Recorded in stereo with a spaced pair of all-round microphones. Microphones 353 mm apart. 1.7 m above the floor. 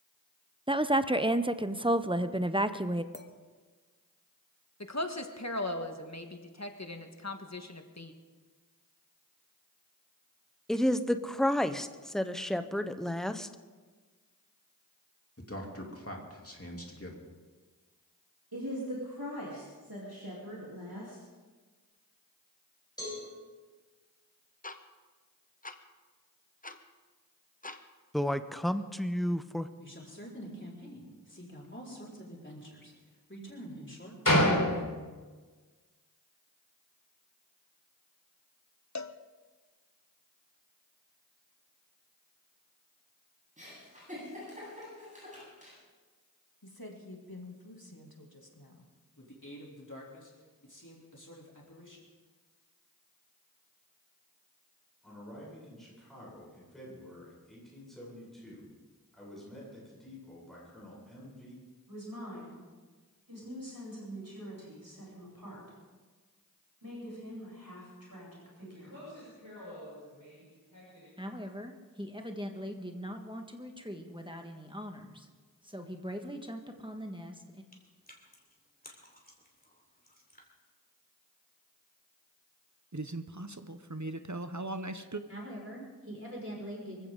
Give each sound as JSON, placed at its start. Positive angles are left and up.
{"t": 0.7, "sound": "a woman speaking", "side_deg": -15, "distance_m": 0.5}
{"t": 3.1, "sound": "a clink", "side_deg": 30, "distance_m": 1.1}
{"t": 4.8, "sound": "a woman speaking", "side_deg": 50, "distance_m": 1.4}
{"t": 10.7, "sound": "a woman speaking", "side_deg": 0, "distance_m": 0.8}
{"t": 15.4, "sound": "a man speaking", "side_deg": 40, "distance_m": 3.0}
{"t": 18.5, "sound": "a woman speaking", "side_deg": -80, "distance_m": 3.5}
{"t": 23.0, "sound": "a cowbell", "side_deg": 10, "distance_m": 8.5}
{"t": 24.6, "sound": "ticking", "side_deg": 25, "distance_m": 0.8}
{"t": 28.1, "sound": "a man speaking", "side_deg": 0, "distance_m": 0.6}
{"t": 29.8, "sound": "a woman speaking", "side_deg": 35, "distance_m": 4.5}
{"t": 34.2, "sound": "a door slam", "side_deg": 65, "distance_m": 3.5}
{"t": 39.0, "sound": "a cowbell", "side_deg": 50, "distance_m": 0.7}
{"t": 43.6, "sound": "a giggle", "side_deg": -20, "distance_m": 9.5}
{"t": 46.6, "sound": "a woman speaking", "side_deg": 85, "distance_m": 2.5}
{"t": 49.2, "sound": "a man speaking", "side_deg": 60, "distance_m": 3.0}
{"t": 55.0, "sound": "a man speaking", "side_deg": 0, "distance_m": 8.5}
{"t": 61.9, "sound": "a woman speaking", "side_deg": -75, "distance_m": 8.5}
{"t": 68.7, "sound": "a woman speaking", "side_deg": -60, "distance_m": 6.5}
{"t": 71.2, "sound": "a woman speaking", "side_deg": -15, "distance_m": 1.6}
{"t": 77.7, "sound": "chewing", "side_deg": 25, "distance_m": 3.0}
{"t": 82.9, "sound": "a man speaking", "side_deg": -55, "distance_m": 0.8}
{"t": 85.3, "sound": "a woman speaking", "side_deg": -40, "distance_m": 5.5}